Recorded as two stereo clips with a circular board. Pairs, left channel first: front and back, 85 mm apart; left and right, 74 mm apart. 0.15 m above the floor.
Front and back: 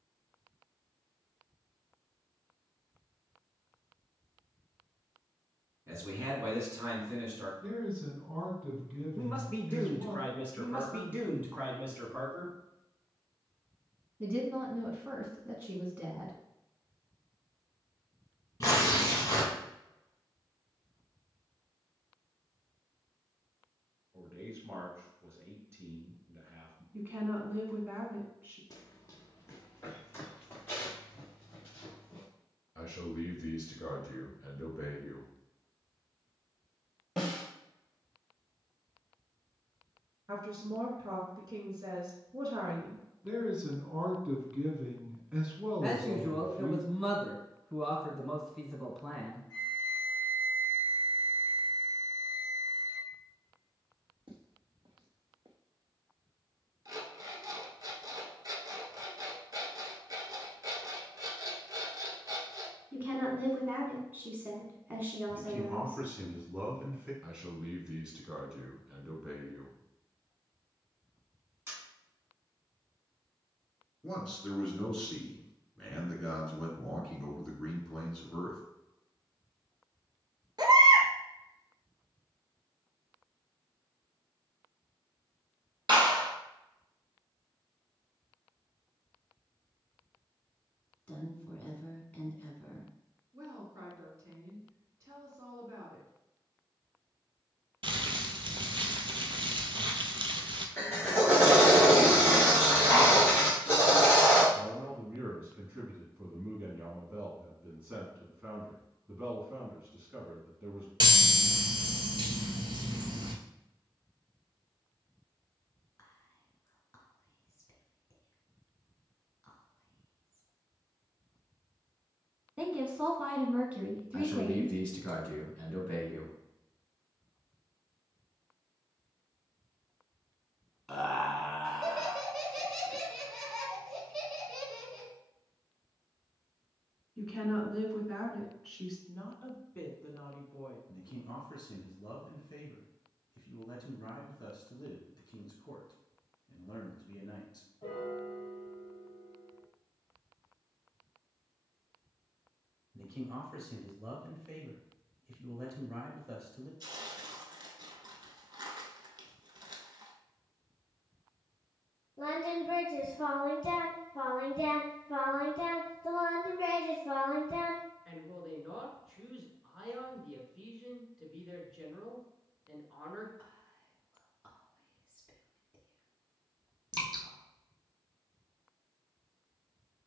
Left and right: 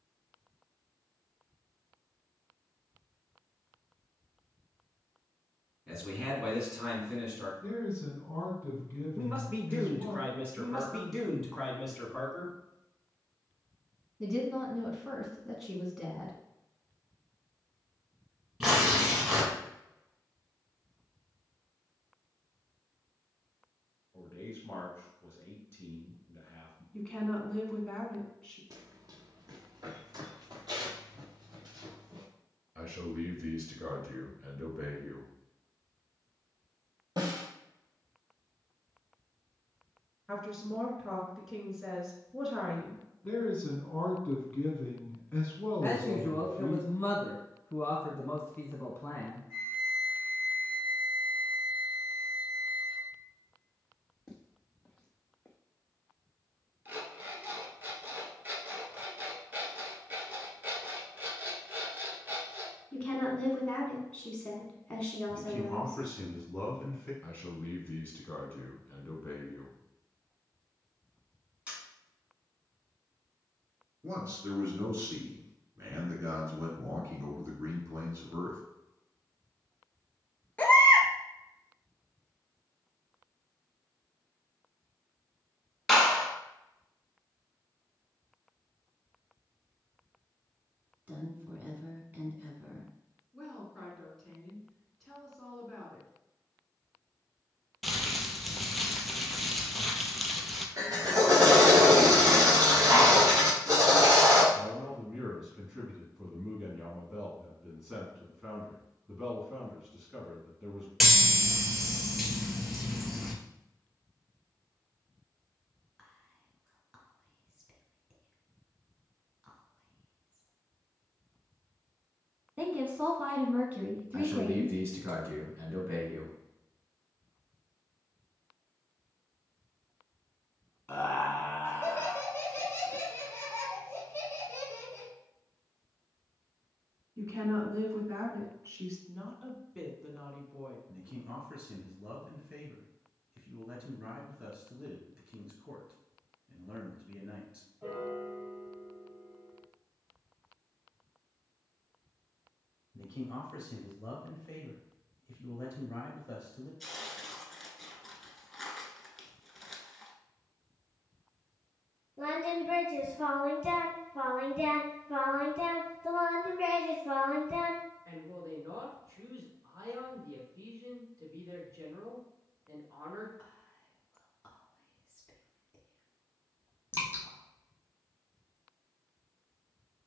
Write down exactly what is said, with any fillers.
As we had by this time finished our "We must be doomed!" cried Mister "We must be Parker. doomed!" cried Mister Parker. They did not know at first that she was dead. Our day's march was eighteen and a half. You cannot live without it. She I shall leave these to guard you and obey you. After some more talk, the king says, "What are you?" There is an art of giving as well as... As usual, it was Mother who offered the most feasible plan. You cannot live without it, she said, as she also the king knows. offers him his love and faith. I shall leave these to guard you and obey you. Once there was no sea, and the gods went walking over the green plains of earth. Done forever and ever. Well, cried D'Artagnan, tell us all about it. Lionel de Muris contributed for the Mugen-Yama bell had been sent to the foundry. The bell founders discovered that there was... Then give sulfide of mercury, three I shall grains. leave these to guard you and obey you. Ah. You cannot live without it. She's not a bit the naughty boy. And the king offers him his love and favor if he will let him ride with us to live at the king's court and learn to be a knight. And the king offers him his love and favor if you will let him ride with us to live. London Bridge is falling down, falling down, falling down. The London Bridge is falling down. And will they not choose Ion the Ephesian to be their general and honor? I will always be with you.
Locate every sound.
5.9 s a man speaking: 160° right, 1.7 m
7.6 s a man speaking: 120° left, 2 m
9.2 s a man speaking: 50° right, 1.7 m
10.6 s a man speaking: 175° left, 1.3 m
14.2 s a woman speaking: 175° right, 1.1 m
18.6 s tearing paper: 25° right, 1.9 m
24.1 s a man speaking: 135° left, 1.6 m
26.9 s a woman speaking: 160° left, 1.1 m
28.7 s running footsteps: 50° right, 1.0 m; by 32.3 s 65° right, 3 m
32.8 s a man speaking: 45° right, 2 m
37.2 s a snare drum: 85° right, 1.7 m
40.3 s a woman speaking: 175° right, 1.8 m
43.2 s a man speaking: 120° left, 1.1 m
45.8 s a man speaking: 90° left, 1.4 m
49.5 s a flute: 35° right, 2.5 m
54.3 s footsteps: 170° left, 1.5 m; by 55.6 s 160° left, 0.7 m
56.9 s an alarm clock: 145° right, 1.3 m
62.9 s a woman speaking: 145° left, 1.3 m
65.3 s a man speaking: 135° left, 1.4 m
67.2 s a man speaking: 110° left, 1.2 m
71.7 s a camera shutter: 150° right, 1.7 m
74.0 s a man speaking: 80° right, 2.0 m
80.6 s a baby crying: 155° left, 1.2 m
85.9 s a clap: 175° left, 2 m
91.1 s a woman speaking: 50° right, 1.2 m
93.3 s a woman speaking: 175° left, 1.9 m
97.8 s crumpling: straight behind, 0.6 m
100.8 s a drill: 60° right, 2 m
104.5 s a man speaking: 155° right, 1.3 m
111.0 s a chime: straight behind, 0.9 m
116.0 s whispering: 20° right, 1.7 m
122.6 s a woman speaking: 125° right, 1.2 m
124.1 s a man speaking: 65° right, 1.8 m
130.9 s laughter: 85° left, 1.4 m
137.2 s a woman speaking: 90° right, 1.5 m
139.1 s a woman speaking: 20° right, 1.1 m
140.9 s a man speaking: 30° right, 2 m
147.8 s a piano: 20° right, 1.1 m
152.9 s a man speaking: 130° left, 1.9 m
156.8 s tearing paper: 175° left, 0.7 m
162.2 s singing: 25° right, 1.8 m
168.1 s a man speaking: 95° right, 1.6 m
173.4 s whispering: 135° left, 1.5 m
176.9 s dripping: 150° left, 1.1 m